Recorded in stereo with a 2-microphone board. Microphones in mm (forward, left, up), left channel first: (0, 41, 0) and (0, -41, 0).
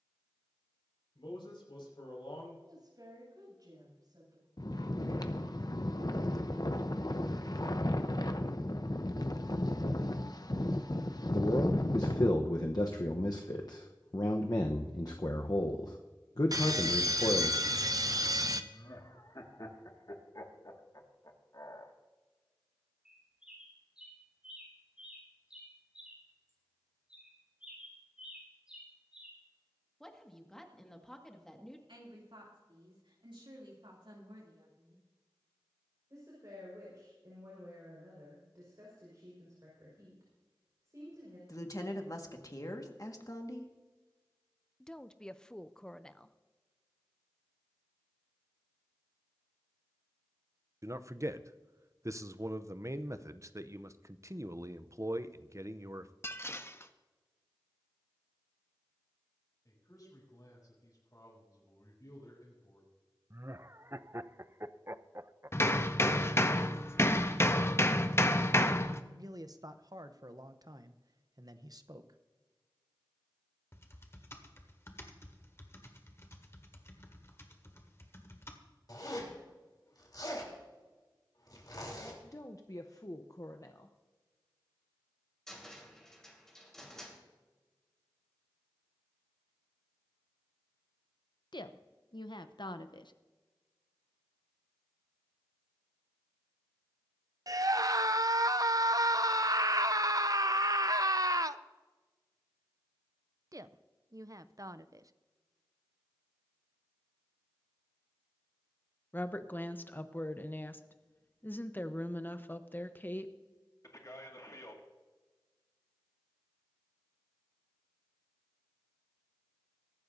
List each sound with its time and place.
1.1 s a man speaking: 85° left, 5 m
2.7 s a woman speaking: 50° right (ahead or behind), 7.5 m
4.6 s snoring: 55° left (ahead or behind), 0.8 m
11.3 s a man speaking: 50° left (ahead or behind), 0.9 m
16.5 s a bell: 45° right (ahead or behind), 0.7 m
18.7 s laughter: 50° left (ahead or behind), 1.9 m
23.1 s a bird: 10° right (ahead or behind), 5.5 m
30.0 s a woman speaking: 5° left (ahead or behind), 1.8 m
31.9 s a woman speaking: 85° right, 3 m
36.1 s a woman speaking: 45° right (ahead or behind), 5 m
41.5 s a woman speaking: 45° left (ahead or behind), 1.6 m
44.8 s a woman speaking: 10° left (ahead or behind), 0.5 m
50.8 s a man speaking: 40° right (ahead or behind), 0.6 m
56.2 s dishes clattering: 30° left (ahead or behind), 0.7 m
59.6 s a man speaking: 45° left (ahead or behind), 7 m
63.3 s laughter: 35° right (ahead or behind), 0.6 m
65.5 s hammering: 35° left (ahead or behind), 0.7 m
69.1 s a man speaking: 50° right (ahead or behind), 0.8 m
73.7 s typing on a keyboard: 30° left (ahead or behind), 1.5 m
78.9 s a zipper: 55° left (ahead or behind), 3.5 m
82.2 s a woman speaking: 40° left (ahead or behind), 0.7 m
85.5 s a cupboard door: 5° left (ahead or behind), 2.5 m
91.5 s a woman speaking: 65° left (ahead or behind), 0.8 m
97.5 s a scream: 50° right (ahead or behind), 0.6 m
103.5 s a woman speaking: 45° right (ahead or behind), 0.5 m
109.1 s a woman speaking: 25° left (ahead or behind), 0.9 m
113.8 s a man speaking: 45° left (ahead or behind), 2 m